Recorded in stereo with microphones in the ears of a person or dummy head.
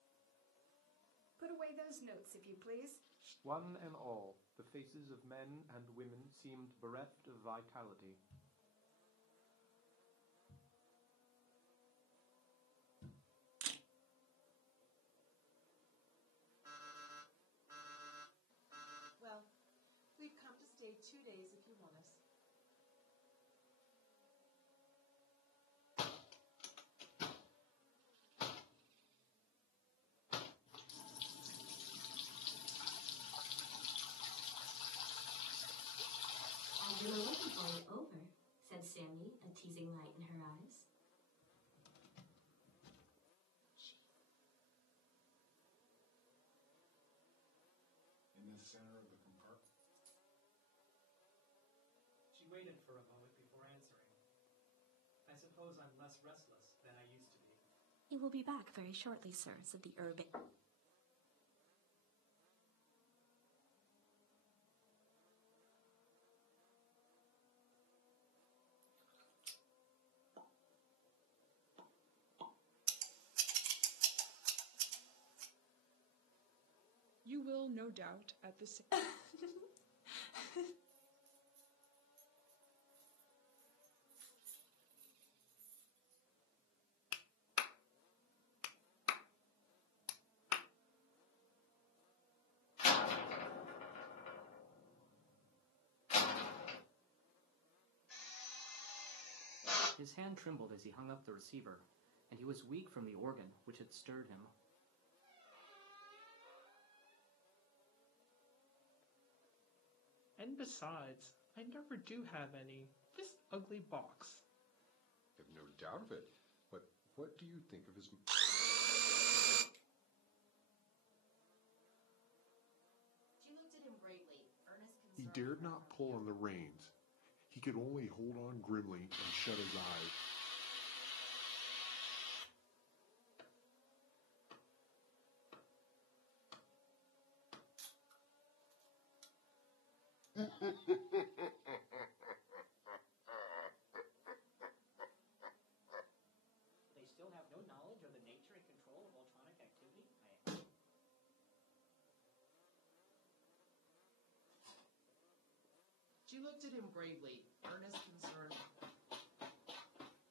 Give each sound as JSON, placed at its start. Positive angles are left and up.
{"t": 1.4, "sound": "a woman speaking", "side_deg": -55, "distance_m": 1.1}
{"t": 3.4, "sound": "a man speaking", "side_deg": -15, "distance_m": 0.5}
{"t": 8.3, "sound": "a thud", "side_deg": 40, "distance_m": 3.0}
{"t": 13.6, "sound": "a camera shutter", "side_deg": -65, "distance_m": 0.7}
{"t": 16.6, "sound": "an alarm clock", "side_deg": -15, "distance_m": 1.7}
{"t": 19.2, "sound": "a woman speaking", "side_deg": -15, "distance_m": 1.9}
{"t": 26.0, "sound": "a door slam", "side_deg": 40, "distance_m": 0.9}
{"t": 30.7, "sound": "a running tap", "side_deg": 35, "distance_m": 1.0}
{"t": 36.8, "sound": "a woman speaking", "side_deg": -60, "distance_m": 4.0}
{"t": 41.4, "sound": "a cupboard door", "side_deg": 70, "distance_m": 1.1}
{"t": 43.8, "sound": "whispering", "side_deg": 25, "distance_m": 1.0}
{"t": 48.3, "sound": "a man speaking", "side_deg": -45, "distance_m": 3.0}
{"t": 49.6, "sound": "a dropped coin", "side_deg": -55, "distance_m": 2.5}
{"t": 52.3, "sound": "a man speaking", "side_deg": -50, "distance_m": 3.0}
{"t": 58.1, "sound": "a woman speaking", "side_deg": -75, "distance_m": 0.5}
{"t": 60.3, "sound": "knocking", "side_deg": 10, "distance_m": 1.1}
{"t": 68.8, "sound": "chewing", "side_deg": -40, "distance_m": 1.4}
{"t": 70.4, "sound": "a pop", "side_deg": -30, "distance_m": 1.2}
{"t": 72.9, "sound": "scissors", "side_deg": -75, "distance_m": 0.9}
{"t": 77.2, "sound": "a woman speaking", "side_deg": -45, "distance_m": 0.5}
{"t": 78.9, "sound": "a giggle", "side_deg": 75, "distance_m": 1.2}
{"t": 80.9, "sound": "keys jangling", "side_deg": -50, "distance_m": 1.3}
{"t": 87.1, "sound": "a clap", "side_deg": 60, "distance_m": 0.7}
{"t": 92.8, "sound": "a door slam", "side_deg": 25, "distance_m": 1.2}
{"t": 98.1, "sound": "a drill", "side_deg": -5, "distance_m": 2.5}
{"t": 100.0, "sound": "a man speaking", "side_deg": -65, "distance_m": 0.5}
{"t": 105.2, "sound": "a squeak", "side_deg": -25, "distance_m": 2.0}
{"t": 110.4, "sound": "a woman speaking", "side_deg": 15, "distance_m": 1.1}
{"t": 115.4, "sound": "a man speaking", "side_deg": -5, "distance_m": 0.9}
{"t": 118.3, "sound": "a blender", "side_deg": -50, "distance_m": 0.7}
{"t": 119.7, "sound": "a finger snap", "side_deg": -50, "distance_m": 3.5}
{"t": 123.4, "sound": "a woman speaking", "side_deg": -70, "distance_m": 3.0}
{"t": 125.2, "sound": "a man speaking", "side_deg": 35, "distance_m": 0.5}
{"t": 129.1, "sound": "a hiss", "side_deg": 20, "distance_m": 2.5}
{"t": 133.4, "sound": "chopping", "side_deg": 35, "distance_m": 1.9}
{"t": 137.8, "sound": "a camera shutter", "side_deg": -60, "distance_m": 2.5}
{"t": 140.3, "sound": "laughter", "side_deg": 35, "distance_m": 0.7}
{"t": 146.9, "sound": "a man speaking", "side_deg": 0, "distance_m": 1.7}
{"t": 150.5, "sound": "a snare drum", "side_deg": -80, "distance_m": 2.0}
{"t": 154.5, "sound": "cutlery clinking", "side_deg": -45, "distance_m": 3.5}
{"t": 156.3, "sound": "a woman speaking", "side_deg": -65, "distance_m": 0.9}
{"t": 157.6, "sound": "running footsteps", "side_deg": 30, "distance_m": 2.0}